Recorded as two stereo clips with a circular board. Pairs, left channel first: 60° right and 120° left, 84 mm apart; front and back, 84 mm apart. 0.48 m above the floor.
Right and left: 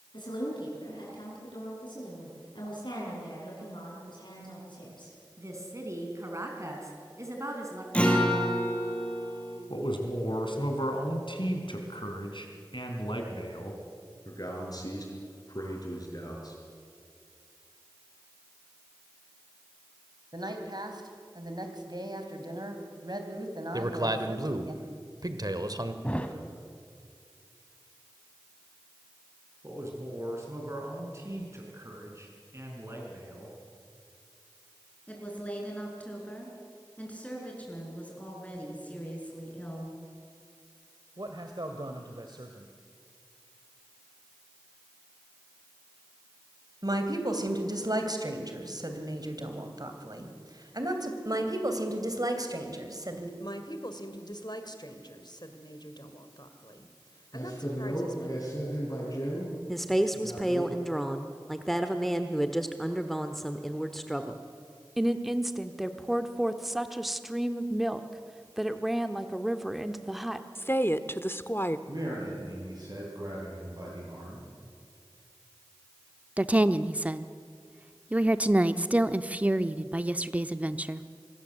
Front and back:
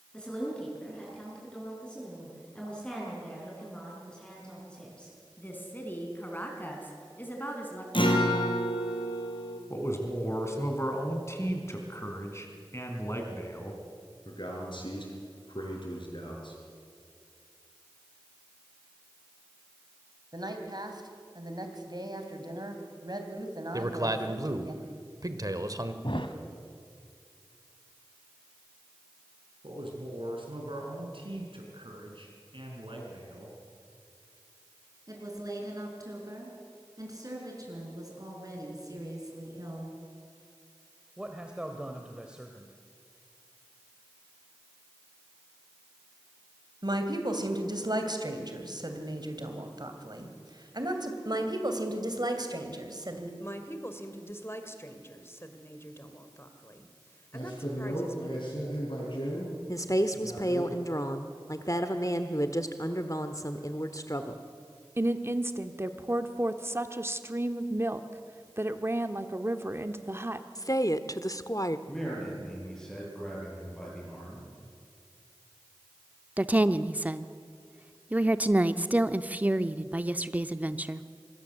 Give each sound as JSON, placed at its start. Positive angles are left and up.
{"t": 0.1, "sound": "a woman speaking", "azimuth_deg": -80, "distance_m": 7.5}
{"t": 5.4, "sound": "a woman speaking", "azimuth_deg": 70, "distance_m": 4.0}
{"t": 7.9, "sound": "a guitar", "azimuth_deg": 15, "distance_m": 2.5}
{"t": 9.7, "sound": "a man speaking", "azimuth_deg": -55, "distance_m": 4.0}
{"t": 14.2, "sound": "a man speaking", "azimuth_deg": -20, "distance_m": 6.0}
{"t": 20.3, "sound": "a man speaking", "azimuth_deg": 150, "distance_m": 3.0}
{"t": 23.7, "sound": "a man speaking", "azimuth_deg": 145, "distance_m": 1.6}
{"t": 26.0, "sound": "a thud", "azimuth_deg": 15, "distance_m": 1.7}
{"t": 29.6, "sound": "a man speaking", "azimuth_deg": 175, "distance_m": 5.5}
{"t": 35.1, "sound": "a woman speaking", "azimuth_deg": -135, "distance_m": 6.0}
{"t": 41.2, "sound": "a man speaking", "azimuth_deg": 105, "distance_m": 1.6}
{"t": 46.8, "sound": "a woman speaking", "azimuth_deg": 150, "distance_m": 2.5}
{"t": 51.2, "sound": "a woman speaking", "azimuth_deg": 155, "distance_m": 3.0}
{"t": 53.4, "sound": "a woman speaking", "azimuth_deg": -55, "distance_m": 2.0}
{"t": 57.3, "sound": "a man speaking", "azimuth_deg": -10, "distance_m": 5.0}
{"t": 59.7, "sound": "a woman speaking", "azimuth_deg": 25, "distance_m": 1.1}
{"t": 65.0, "sound": "a woman speaking", "azimuth_deg": -155, "distance_m": 1.2}
{"t": 70.5, "sound": "a woman speaking", "azimuth_deg": -10, "distance_m": 1.0}
{"t": 71.9, "sound": "a man speaking", "azimuth_deg": 85, "distance_m": 9.0}
{"t": 76.4, "sound": "a woman speaking", "azimuth_deg": 150, "distance_m": 0.7}